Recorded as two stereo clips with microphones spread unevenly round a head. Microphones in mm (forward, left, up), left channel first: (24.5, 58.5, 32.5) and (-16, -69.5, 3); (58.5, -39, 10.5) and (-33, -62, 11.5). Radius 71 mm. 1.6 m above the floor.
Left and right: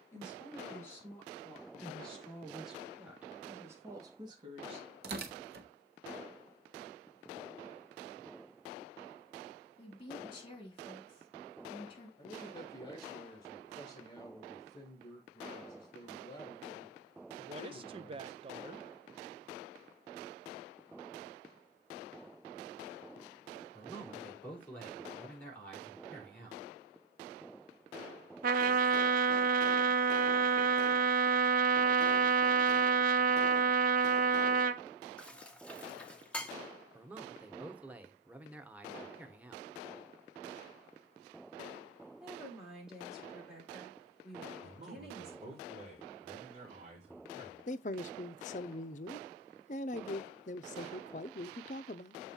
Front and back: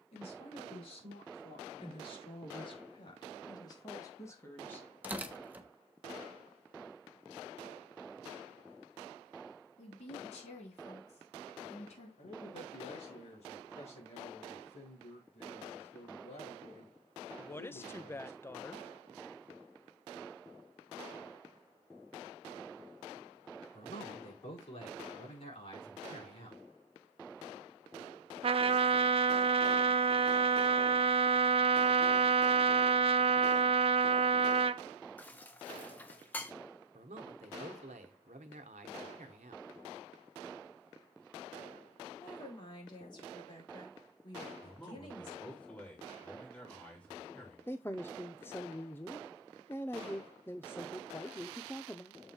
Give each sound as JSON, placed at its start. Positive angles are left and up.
{"t": 0.1, "sound": "a woman speaking", "azimuth_deg": 5, "distance_m": 4.5}
{"t": 5.0, "sound": "tearing paper", "azimuth_deg": -100, "distance_m": 1.4}
{"t": 9.8, "sound": "a woman speaking", "azimuth_deg": 15, "distance_m": 3.0}
{"t": 12.2, "sound": "a man speaking", "azimuth_deg": 10, "distance_m": 5.0}
{"t": 17.4, "sound": "a woman speaking", "azimuth_deg": -50, "distance_m": 0.5}
{"t": 23.7, "sound": "a man speaking", "azimuth_deg": -10, "distance_m": 4.5}
{"t": 28.4, "sound": "a trumpet", "azimuth_deg": -140, "distance_m": 0.5}
{"t": 35.2, "sound": "dishes clattering", "azimuth_deg": 55, "distance_m": 0.7}
{"t": 36.9, "sound": "a man speaking", "azimuth_deg": 170, "distance_m": 1.2}
{"t": 42.2, "sound": "a woman speaking", "azimuth_deg": -20, "distance_m": 4.5}
{"t": 44.6, "sound": "a man speaking", "azimuth_deg": -60, "distance_m": 3.5}
{"t": 47.7, "sound": "a man speaking", "azimuth_deg": 90, "distance_m": 0.6}